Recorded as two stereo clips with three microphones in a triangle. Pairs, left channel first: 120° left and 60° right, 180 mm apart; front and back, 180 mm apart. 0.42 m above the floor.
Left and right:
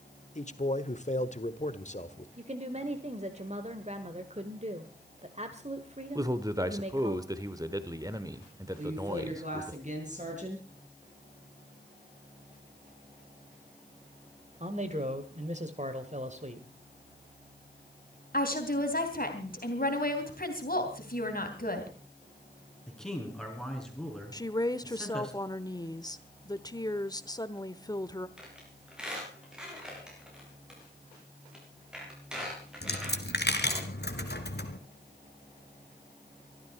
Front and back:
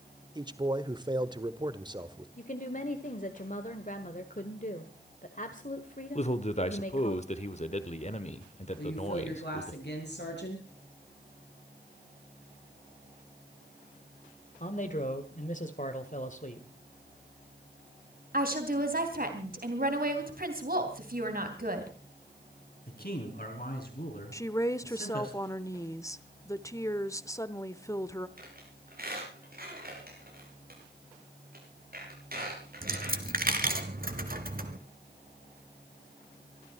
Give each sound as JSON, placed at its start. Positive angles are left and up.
{"t": 0.3, "sound": "a man speaking", "azimuth_deg": 130, "distance_m": 1.3}
{"t": 2.4, "sound": "a woman speaking", "azimuth_deg": -25, "distance_m": 1.4}
{"t": 6.2, "sound": "a man speaking", "azimuth_deg": -5, "distance_m": 1.1}
{"t": 8.8, "sound": "a woman speaking", "azimuth_deg": -15, "distance_m": 7.5}
{"t": 14.6, "sound": "a man speaking", "azimuth_deg": -25, "distance_m": 2.0}
{"t": 18.3, "sound": "a woman speaking", "azimuth_deg": 150, "distance_m": 3.0}
{"t": 22.9, "sound": "a man speaking", "azimuth_deg": 35, "distance_m": 5.5}
{"t": 24.3, "sound": "a woman speaking", "azimuth_deg": 65, "distance_m": 1.0}
{"t": 28.4, "sound": "a squeak", "azimuth_deg": -145, "distance_m": 9.0}
{"t": 32.8, "sound": "a dropped coin", "azimuth_deg": 145, "distance_m": 1.9}